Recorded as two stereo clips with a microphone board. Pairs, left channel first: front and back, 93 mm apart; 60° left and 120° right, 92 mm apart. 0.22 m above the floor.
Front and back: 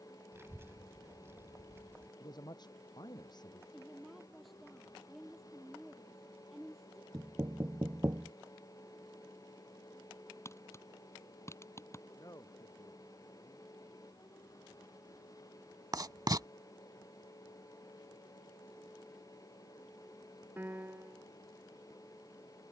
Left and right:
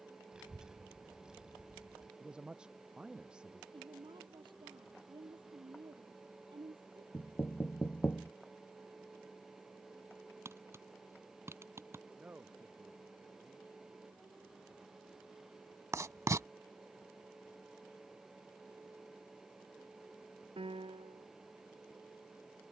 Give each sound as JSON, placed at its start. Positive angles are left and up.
{"t": 0.3, "sound": "a child speaking", "azimuth_deg": 170}
{"t": 2.2, "sound": "a man speaking", "azimuth_deg": -40}
{"t": 3.7, "sound": "a woman speaking", "azimuth_deg": -90}
{"t": 7.1, "sound": "knocking", "azimuth_deg": 125}
{"t": 10.4, "sound": "tapping", "azimuth_deg": -60}
{"t": 12.1, "sound": "a man speaking", "azimuth_deg": -50}
{"t": 15.9, "sound": "writing", "azimuth_deg": -160}
{"t": 20.6, "sound": "a piano", "azimuth_deg": -110}